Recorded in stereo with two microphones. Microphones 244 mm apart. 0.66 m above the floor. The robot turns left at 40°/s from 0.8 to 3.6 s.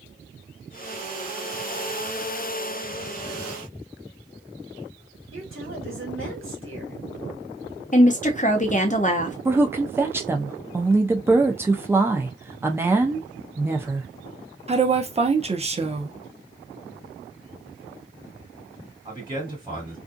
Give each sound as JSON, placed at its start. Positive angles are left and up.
{"t": 5.3, "sound": "a woman speaking", "side_deg": -55, "distance_m": 1.5}
{"t": 7.9, "sound": "a woman speaking", "side_deg": 30, "distance_m": 0.6}
{"t": 9.4, "sound": "a woman speaking", "side_deg": -10, "distance_m": 0.5}
{"t": 14.7, "sound": "a woman speaking", "side_deg": -25, "distance_m": 0.6}
{"t": 19.1, "sound": "a man speaking", "side_deg": -20, "distance_m": 1.9}